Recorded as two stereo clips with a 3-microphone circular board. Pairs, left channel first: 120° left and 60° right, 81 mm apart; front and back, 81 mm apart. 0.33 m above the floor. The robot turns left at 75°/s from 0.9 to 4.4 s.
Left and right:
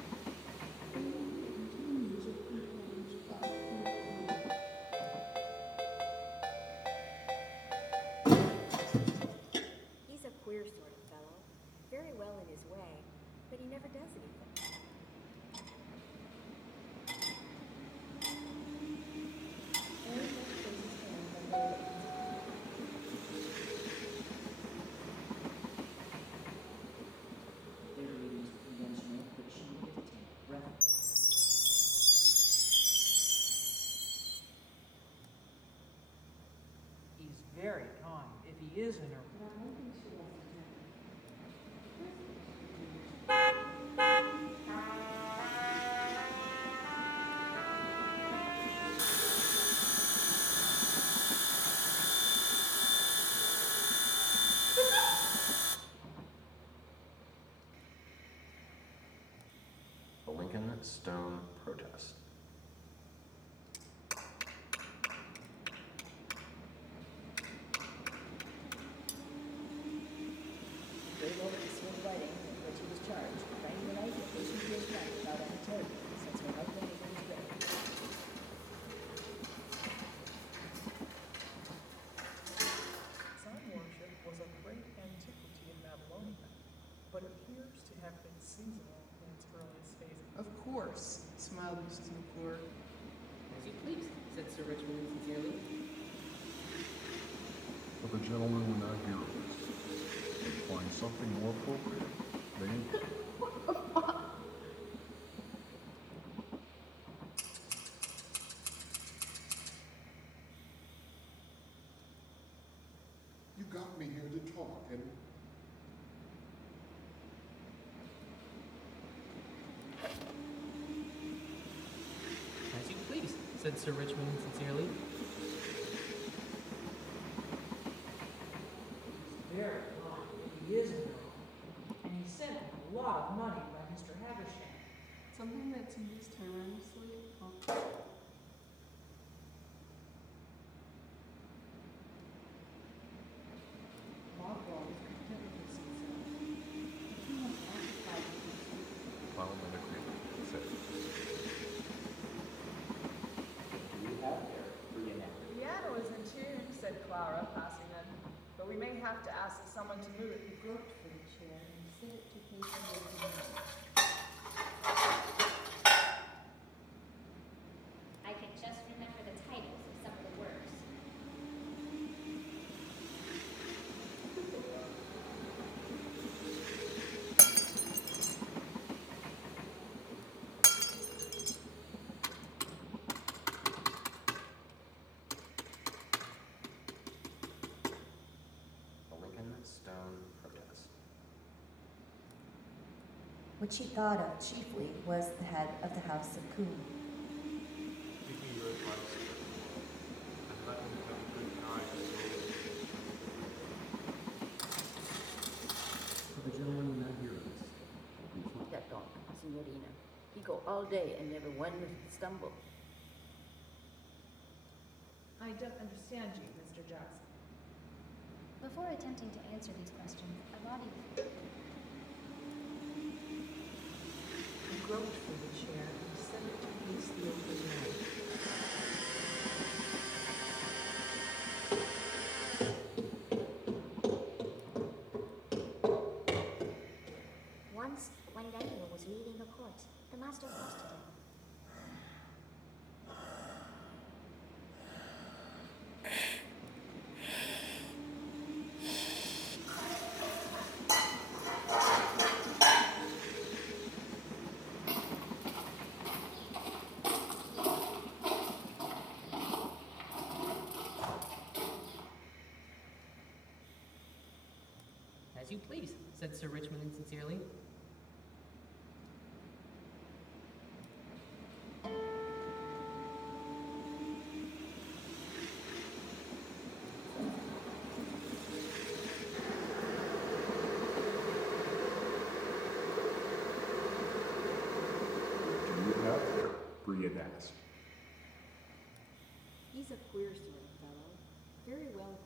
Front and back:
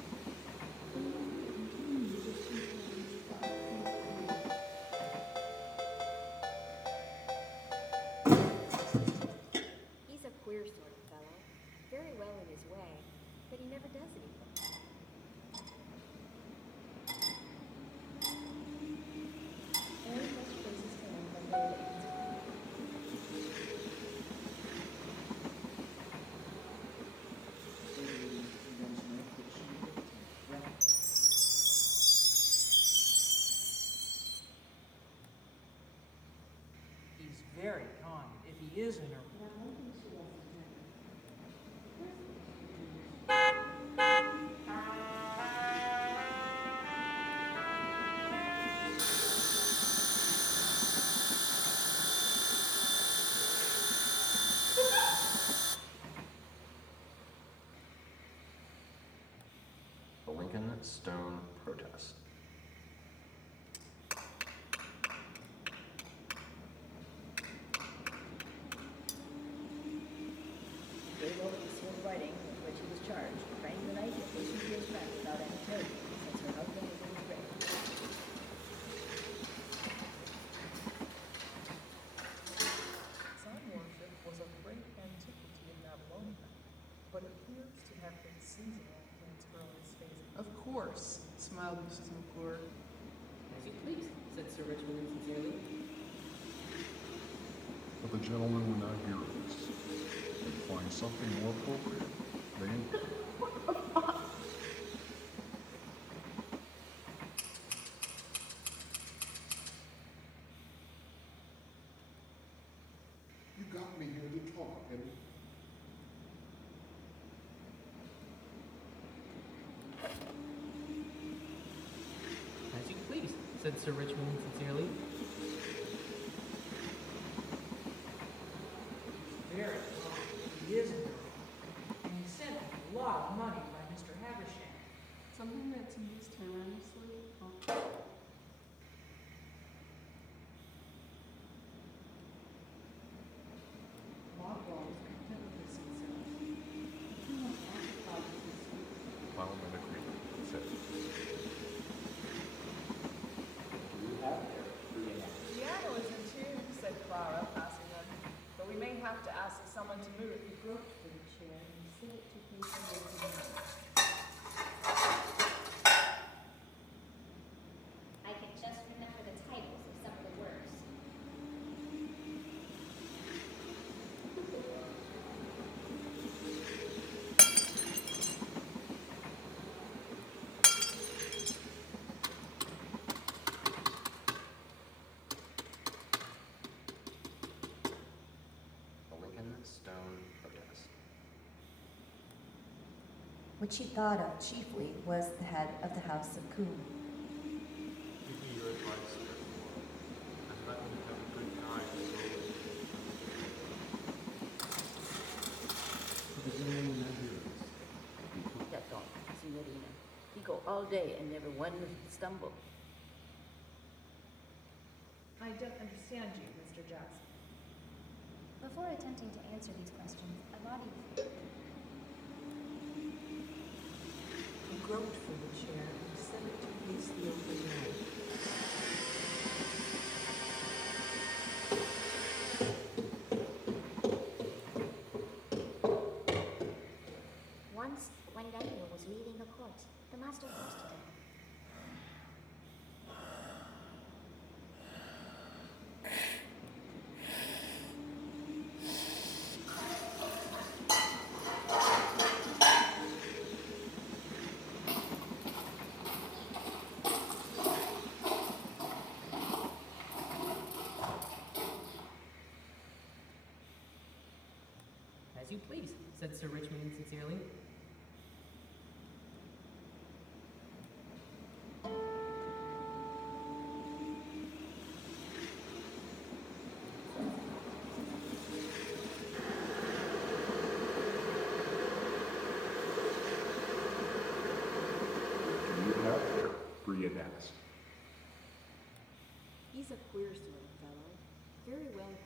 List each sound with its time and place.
0.9 s a woman speaking: 60° right, 6 m; by 4.4 s 40° left, 6 m
3.4 s a ringtone: 85° left, 1.2 m; by 9.2 s 10° left, 1.2 m
8.2 s a thud: 130° left, 1.0 m
10.1 s a woman speaking: 130° left, 0.9 m
14.6 s cutlery clinking: 165° right, 0.9 m
20.1 s a woman speaking: 15° right, 1.7 m
21.5 s a piano: 125° left, 1.2 m
27.9 s a man speaking: 35° left, 4 m
30.8 s a chime: 170° left, 1.5 m
37.2 s a woman speaking: 90° right, 1.2 m
39.3 s a woman speaking: 25° left, 6.5 m
43.3 s an alarm: 90° right, 0.9 m
44.7 s a trumpet: 85° left, 6 m
49.0 s a bell: 165° left, 0.7 m
54.8 s a giggle: 30° left, 3.5 m
60.3 s a man speaking: 60° left, 1.9 m
63.7 s a clap: 110° left, 3 m
69.1 s cutlery clinking: straight ahead, 0.8 m
71.1 s a man speaking: 75° left, 4.5 m
77.6 s a crack: 15° right, 6 m
83.4 s a woman speaking: 160° left, 1.8 m
90.3 s a woman speaking: 110° left, 2 m
93.5 s a man speaking: 20° left, 5.5 m
98.0 s a man speaking: 80° left, 1.3 m
102.9 s laughter: 125° left, 1.8 m
107.4 s scissors: 70° left, 3.5 m
113.6 s a man speaking: 25° left, 5 m
119.9 s a squeak: 15° left, 0.9 m
122.7 s a man speaking: 140° right, 1.3 m
129.1 s a woman speaking: 85° left, 4.5 m
135.3 s a woman speaking: 35° left, 2.5 m
137.6 s a pop: 110° left, 1.5 m
144.3 s a woman speaking: 45° left, 6 m
149.2 s a man speaking: 70° left, 0.9 m
153.7 s a man speaking: 50° left, 7 m
155.4 s a woman speaking: 95° left, 4 m
160.5 s a woman speaking: 55° left, 7 m
162.6 s dishes clattering: 50° left, 1.6 m
168.2 s a woman speaking: 20° left, 7 m
174.4 s laughter: 5° left, 6 m
177.4 s breaking glass: 80° left, 0.6 m
182.2 s typing on a keyboard: 160° left, 0.8 m
189.1 s a man speaking: 75° left, 2.5 m
193.6 s a woman speaking: 30° right, 1.5 m
198.2 s a man speaking: straight ahead, 2.5 m
204.6 s crushing: 105° left, 2.5 m
206.4 s a man speaking: 15° right, 3 m
208.7 s a woman speaking: 110° right, 0.9 m
215.4 s a woman speaking: 55° left, 5 m
218.6 s a woman speaking: 140° left, 1.6 m
221.2 s a cowbell: 175° left, 0.7 m
224.7 s a woman speaking: 10° left, 1.5 m
228.2 s a blender: 5° left, 2 m
231.7 s running footsteps: 55° left, 3.5 m; by 238.7 s 30° left, 7.5 m
237.7 s a woman speaking: 60° left, 1.0 m
240.4 s a gasp: 70° left, 5 m
246.0 s a hiss: 35° left, 0.7 m
249.7 s dishes clattering: 20° right, 5.5 m
254.9 s footsteps: 15° right, 2 m; by 262.0 s 20° left, 8 m
261.0 s a gunshot: 10° right, 4 m
265.3 s a man speaking: 170° right, 1.5 m
271.8 s a guitar: 20° left, 3 m
277.1 s a toilet flushing: 95° left, 2.5 m
279.3 s boiling: 85° left, 5 m
285.4 s a man speaking: 70° left, 2.5 m
289.7 s a woman speaking: 90° left, 2.5 m